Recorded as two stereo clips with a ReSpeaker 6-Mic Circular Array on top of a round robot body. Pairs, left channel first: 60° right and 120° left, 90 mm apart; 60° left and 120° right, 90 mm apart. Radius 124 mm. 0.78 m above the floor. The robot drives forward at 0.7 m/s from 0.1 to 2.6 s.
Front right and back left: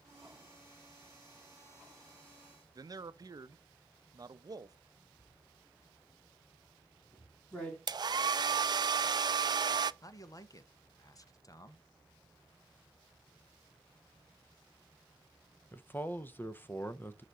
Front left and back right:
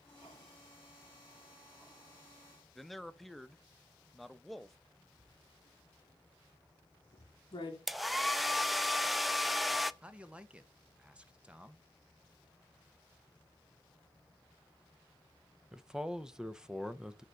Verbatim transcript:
Then there appeared not a wolf. Right. How do you like it? Asked Tom. It follows, therefore, that the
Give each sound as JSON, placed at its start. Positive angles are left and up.
{"t": 2.8, "sound": "a man speaking", "azimuth_deg": 150, "distance_m": 0.8}
{"t": 5.2, "sound": "writing", "azimuth_deg": 15, "distance_m": 1.9}
{"t": 7.9, "sound": "a hair dryer", "azimuth_deg": 150, "distance_m": 0.6}
{"t": 10.0, "sound": "a man speaking", "azimuth_deg": -50, "distance_m": 1.1}
{"t": 15.7, "sound": "a man speaking", "azimuth_deg": -50, "distance_m": 0.9}